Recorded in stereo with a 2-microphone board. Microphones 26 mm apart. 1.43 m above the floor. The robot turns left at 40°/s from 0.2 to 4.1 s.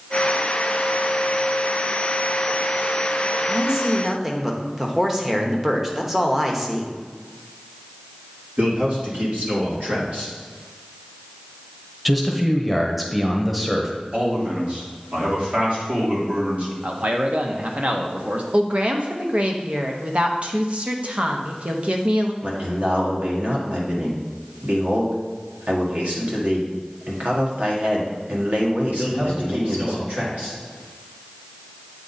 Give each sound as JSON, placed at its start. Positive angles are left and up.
{"t": 3.5, "sound": "a man speaking", "side_deg": -35, "distance_m": 1.0}
{"t": 8.6, "sound": "a man speaking", "side_deg": -70, "distance_m": 2.5}
{"t": 12.1, "sound": "a man speaking", "side_deg": 0, "distance_m": 0.9}
{"t": 14.1, "sound": "a man speaking", "side_deg": -60, "distance_m": 2.5}
{"t": 16.8, "sound": "a man speaking", "side_deg": -55, "distance_m": 0.9}
{"t": 18.5, "sound": "a woman speaking", "side_deg": -45, "distance_m": 0.8}
{"t": 22.4, "sound": "a man speaking", "side_deg": -60, "distance_m": 1.6}
{"t": 29.0, "sound": "a man speaking", "side_deg": -90, "distance_m": 3.0}